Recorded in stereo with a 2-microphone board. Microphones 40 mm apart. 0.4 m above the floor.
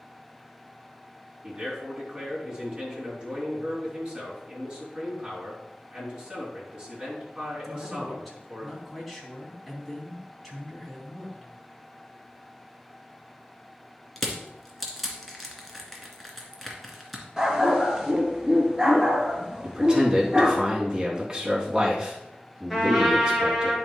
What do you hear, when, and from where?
1.4 s a man speaking: 20° right (ahead or behind), 4.5 m
7.6 s a man speaking: centre (ahead or behind), 2.5 m
14.2 s crushing: centre (ahead or behind), 1.9 m
17.4 s a dog barking: 15° right (ahead or behind), 1.7 m
19.6 s a man speaking: 25° right (ahead or behind), 3 m
22.7 s a trumpet: 5° right (ahead or behind), 2.5 m